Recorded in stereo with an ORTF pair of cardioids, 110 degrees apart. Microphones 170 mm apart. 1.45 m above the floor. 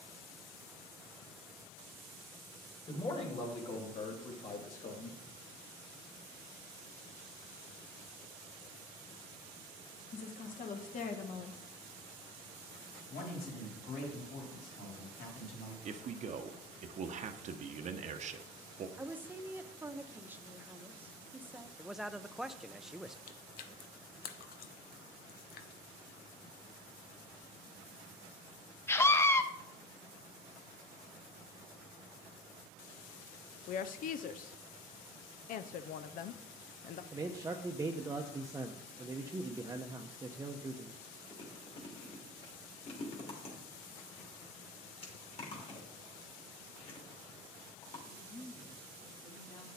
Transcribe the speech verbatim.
Good morning, lovely golden bird, replied the scone. Missus Costello stared a moment. One incident of great importance, however, happened to my... If we go, it will have to be in an airship. Or... I was saving it for an occasion, Your Highness, he said. It was out of the question, as she whispered. We are skeezers, answered one of them. And the maid sharply bade the dogs be silent, and they retreated behind the house, their tails drooping.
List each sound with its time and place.
2.9 s a man speaking: 25° left, 2.5 m; by 5.1 s 60° left, 3.5 m
10.1 s a woman speaking: 50° left, 1.8 m
13.1 s a man speaking: 65° left, 4.5 m
15.8 s a man speaking: 45° right, 0.9 m
19.0 s a woman speaking: 10° right, 1.0 m
21.8 s a man speaking: straight ahead, 0.6 m
23.3 s chewing: 65° left, 1.0 m
28.9 s a scream: 15° left, 1.2 m
33.7 s a woman speaking: 55° left, 0.5 m
37.1 s a man speaking: 20° right, 0.8 m
41.3 s chewing: 35° left, 3 m
48.1 s a woman speaking: 30° left, 3 m